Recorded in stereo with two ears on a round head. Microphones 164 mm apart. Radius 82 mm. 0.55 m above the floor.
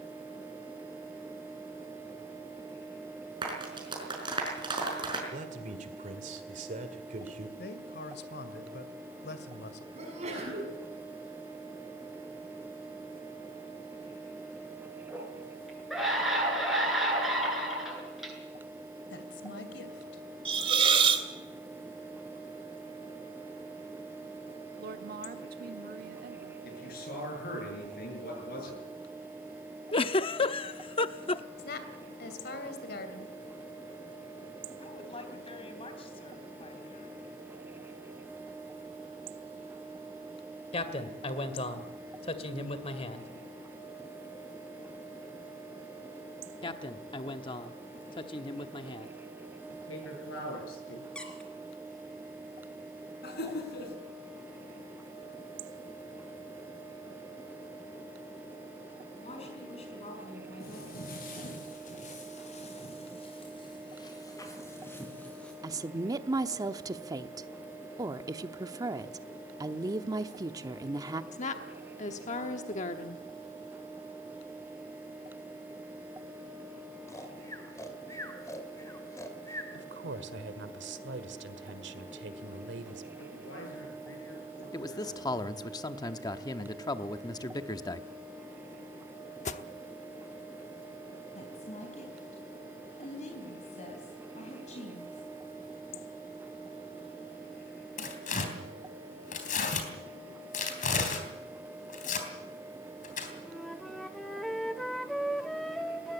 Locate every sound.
3.4 s a clap: 25° right (ahead or behind), 5 m
5.3 s a man speaking: 40° right (ahead or behind), 2 m
7.6 s a man speaking: 60° left (ahead or behind), 2 m
9.9 s a sneeze: 35° right (ahead or behind), 6 m
15.1 s a scream: centre (ahead or behind), 9.5 m
19.1 s a woman speaking: 70° left (ahead or behind), 3 m
20.4 s a hiss: 30° right (ahead or behind), 2 m
24.8 s a woman speaking: 55° right (ahead or behind), 1.1 m
26.6 s a man speaking: 55° left (ahead or behind), 8 m
29.9 s a giggle: 30° left (ahead or behind), 0.6 m
31.6 s a woman speaking: 55° left (ahead or behind), 2.5 m
34.8 s a woman speaking: 30° left (ahead or behind), 3.5 m
40.7 s a man speaking: 35° left (ahead or behind), 2 m
46.6 s a man speaking: 25° left (ahead or behind), 1.0 m
49.7 s a woman speaking: 85° left, 9 m
51.1 s a squeak: 5° left (ahead or behind), 3 m
53.2 s laughter: 60° left (ahead or behind), 5 m
59.2 s a woman speaking: 35° left (ahead or behind), 6 m
60.6 s footsteps: 55° left (ahead or behind), 6.5 m; by 65.5 s 5° left (ahead or behind), 5 m
65.6 s a woman speaking: 20° right (ahead or behind), 0.8 m
71.3 s a woman speaking: 40° left (ahead or behind), 1.1 m
77.1 s snoring: 20° left (ahead or behind), 2 m
79.7 s a woman speaking: 70° right (ahead or behind), 1.7 m
83.2 s a man speaking: 85° left, 9 m
84.7 s a man speaking: 20° left (ahead or behind), 0.9 m
89.5 s an alarm: 40° left (ahead or behind), 1.0 m
91.3 s a woman speaking: 40° left (ahead or behind), 3.5 m
98.0 s tearing paper: 45° left (ahead or behind), 3.5 m
103.4 s a flute: centre (ahead or behind), 0.7 m